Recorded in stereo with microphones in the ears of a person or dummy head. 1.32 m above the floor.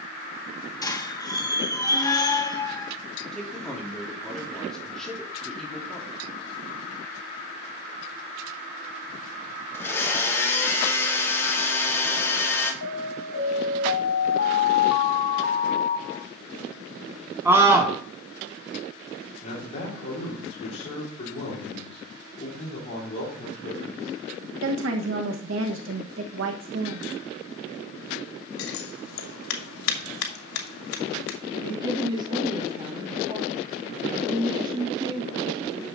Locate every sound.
0.8 s a squeak: 20° left (ahead or behind), 0.8 m
3.2 s a man speaking: centre (ahead or behind), 2.5 m
9.7 s a blender: 10° left (ahead or behind), 3 m
12.8 s an alarm: 80° left, 3.5 m
17.4 s a scream: 10° right (ahead or behind), 0.6 m
19.4 s a man speaking: 35° left (ahead or behind), 3.5 m
24.6 s a woman speaking: 65° right (ahead or behind), 1.2 m
28.6 s scissors: 80° left, 1.8 m
31.6 s a woman speaking: 30° right (ahead or behind), 2.0 m